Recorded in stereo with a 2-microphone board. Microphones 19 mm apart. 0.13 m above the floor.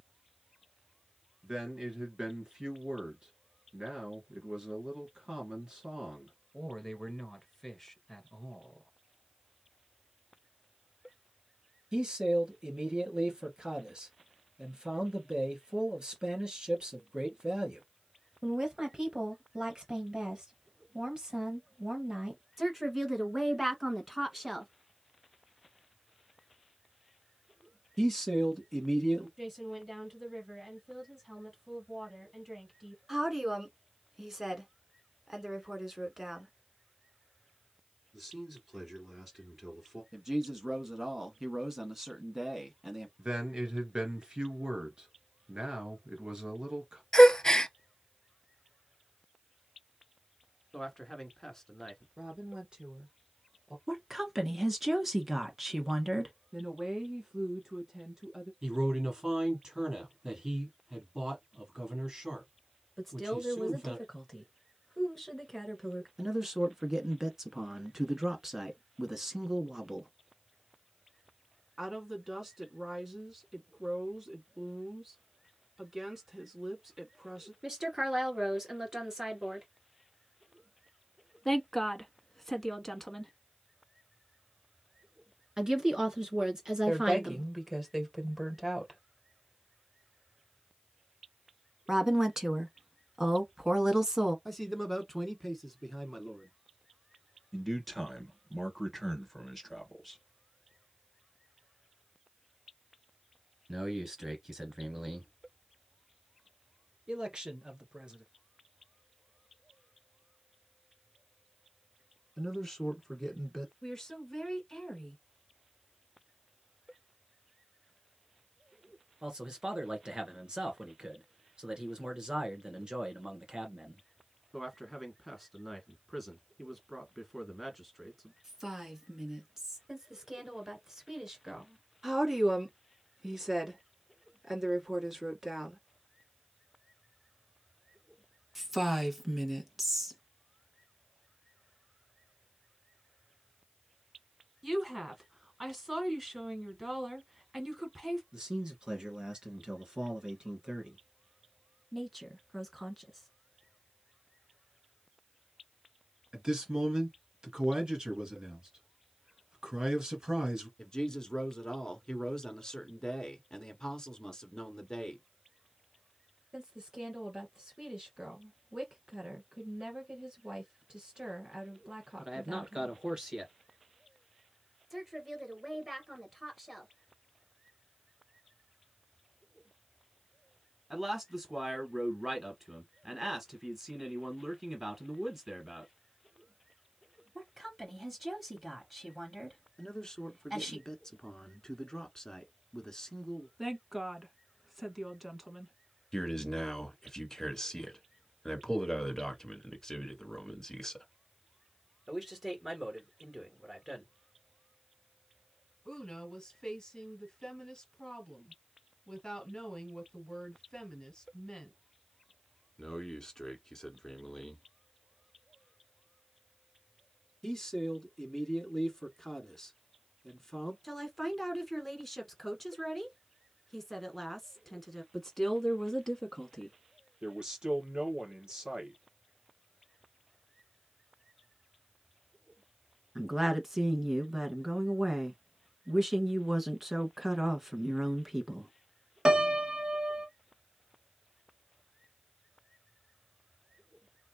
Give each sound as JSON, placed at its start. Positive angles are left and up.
{"t": 1.4, "sound": "a man speaking", "side_deg": -45, "distance_m": 2.0}
{"t": 6.5, "sound": "a man speaking", "side_deg": 10, "distance_m": 1.7}
{"t": 11.9, "sound": "a man speaking", "side_deg": -45, "distance_m": 2.5}
{"t": 18.4, "sound": "a woman speaking", "side_deg": -40, "distance_m": 2.5}
{"t": 22.6, "sound": "a woman speaking", "side_deg": -10, "distance_m": 1.3}
{"t": 28.0, "sound": "a man speaking", "side_deg": -5, "distance_m": 1.5}
{"t": 29.4, "sound": "a woman speaking", "side_deg": -5, "distance_m": 2.5}
{"t": 33.1, "sound": "a woman speaking", "side_deg": -15, "distance_m": 1.6}
{"t": 38.1, "sound": "a man speaking", "side_deg": -20, "distance_m": 2.5}
{"t": 40.1, "sound": "a woman speaking", "side_deg": -20, "distance_m": 1.2}
{"t": 43.2, "sound": "a man speaking", "side_deg": -50, "distance_m": 1.7}
{"t": 47.1, "sound": "a gasp", "side_deg": 35, "distance_m": 0.5}
{"t": 50.7, "sound": "a man speaking", "side_deg": 25, "distance_m": 1.3}
{"t": 52.2, "sound": "a woman speaking", "side_deg": -50, "distance_m": 2.5}
{"t": 53.9, "sound": "a woman speaking", "side_deg": -10, "distance_m": 1.6}
{"t": 56.5, "sound": "a woman speaking", "side_deg": -20, "distance_m": 1.4}
{"t": 58.6, "sound": "a man speaking", "side_deg": -30, "distance_m": 1.8}
{"t": 63.0, "sound": "a woman speaking", "side_deg": 10, "distance_m": 1.8}
{"t": 66.2, "sound": "a man speaking", "side_deg": -20, "distance_m": 1.1}
{"t": 71.8, "sound": "a woman speaking", "side_deg": -15, "distance_m": 1.3}
{"t": 77.6, "sound": "a woman speaking", "side_deg": -25, "distance_m": 2.5}
{"t": 81.5, "sound": "a woman speaking", "side_deg": 15, "distance_m": 1.1}
{"t": 85.6, "sound": "a woman speaking", "side_deg": -35, "distance_m": 2.0}
{"t": 86.9, "sound": "a woman speaking", "side_deg": -10, "distance_m": 2.5}
{"t": 91.9, "sound": "a woman speaking", "side_deg": -25, "distance_m": 1.1}
{"t": 94.5, "sound": "a man speaking", "side_deg": 5, "distance_m": 1.1}
{"t": 97.5, "sound": "a man speaking", "side_deg": 0, "distance_m": 2.0}
{"t": 103.7, "sound": "a man speaking", "side_deg": -20, "distance_m": 1.7}
{"t": 107.1, "sound": "a man speaking", "side_deg": -50, "distance_m": 1.6}
{"t": 112.4, "sound": "a man speaking", "side_deg": 10, "distance_m": 1.2}
{"t": 113.8, "sound": "a woman speaking", "side_deg": 15, "distance_m": 1.4}
{"t": 119.2, "sound": "a man speaking", "side_deg": -45, "distance_m": 1.8}
{"t": 124.5, "sound": "a man speaking", "side_deg": 0, "distance_m": 1.6}
{"t": 128.4, "sound": "a woman speaking", "side_deg": -20, "distance_m": 1.7}
{"t": 129.9, "sound": "a woman speaking", "side_deg": -25, "distance_m": 1.6}
{"t": 132.0, "sound": "a woman speaking", "side_deg": -20, "distance_m": 2.5}
{"t": 138.6, "sound": "a woman speaking", "side_deg": -10, "distance_m": 1.1}
{"t": 144.6, "sound": "a woman speaking", "side_deg": -10, "distance_m": 1.8}
{"t": 148.3, "sound": "a man speaking", "side_deg": -45, "distance_m": 2.0}
{"t": 151.9, "sound": "a woman speaking", "side_deg": 0, "distance_m": 1.5}
{"t": 156.3, "sound": "a man speaking", "side_deg": -40, "distance_m": 2.0}
{"t": 160.8, "sound": "a woman speaking", "side_deg": 35, "distance_m": 1.3}
{"t": 166.5, "sound": "a woman speaking", "side_deg": -45, "distance_m": 2.5}
{"t": 172.2, "sound": "a man speaking", "side_deg": -35, "distance_m": 2.0}
{"t": 174.9, "sound": "a woman speaking", "side_deg": -5, "distance_m": 2.5}
{"t": 180.9, "sound": "a man speaking", "side_deg": -5, "distance_m": 1.7}
{"t": 187.3, "sound": "a woman speaking", "side_deg": -15, "distance_m": 2.5}
{"t": 189.8, "sound": "a man speaking", "side_deg": 35, "distance_m": 1.2}
{"t": 193.6, "sound": "a woman speaking", "side_deg": -5, "distance_m": 1.1}
{"t": 196.1, "sound": "a man speaking", "side_deg": 25, "distance_m": 1.5}
{"t": 202.1, "sound": "a man speaking", "side_deg": -15, "distance_m": 2.5}
{"t": 205.8, "sound": "a woman speaking", "side_deg": 35, "distance_m": 2.0}
{"t": 212.8, "sound": "a man speaking", "side_deg": 30, "distance_m": 1.3}
{"t": 217.4, "sound": "a man speaking", "side_deg": 25, "distance_m": 1.3}
{"t": 220.8, "sound": "a woman speaking", "side_deg": 10, "distance_m": 1.1}
{"t": 225.1, "sound": "a woman speaking", "side_deg": 15, "distance_m": 1.2}
{"t": 227.2, "sound": "a man speaking", "side_deg": -40, "distance_m": 1.8}
{"t": 233.2, "sound": "a woman speaking", "side_deg": -15, "distance_m": 1.1}
{"t": 239.2, "sound": "a piano", "side_deg": -35, "distance_m": 0.7}